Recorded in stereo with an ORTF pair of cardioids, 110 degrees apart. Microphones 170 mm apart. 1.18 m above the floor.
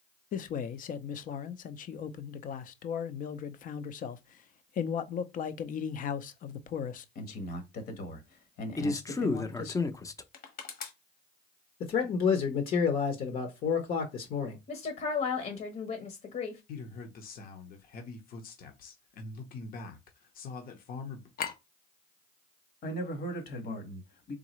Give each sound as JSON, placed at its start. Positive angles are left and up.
{"t": 0.3, "sound": "a man speaking", "azimuth_deg": 55, "distance_m": 0.7}
{"t": 7.2, "sound": "a man speaking", "azimuth_deg": 65, "distance_m": 1.4}
{"t": 8.8, "sound": "a man speaking", "azimuth_deg": 20, "distance_m": 0.6}
{"t": 10.3, "sound": "crushing", "azimuth_deg": 60, "distance_m": 1.3}
{"t": 11.8, "sound": "a man speaking", "azimuth_deg": 60, "distance_m": 1.0}
{"t": 14.7, "sound": "a woman speaking", "azimuth_deg": 55, "distance_m": 1.1}
{"t": 16.7, "sound": "a man speaking", "azimuth_deg": 60, "distance_m": 1.0}
{"t": 21.4, "sound": "a clink", "azimuth_deg": 65, "distance_m": 0.8}
{"t": 22.8, "sound": "a man speaking", "azimuth_deg": 65, "distance_m": 1.5}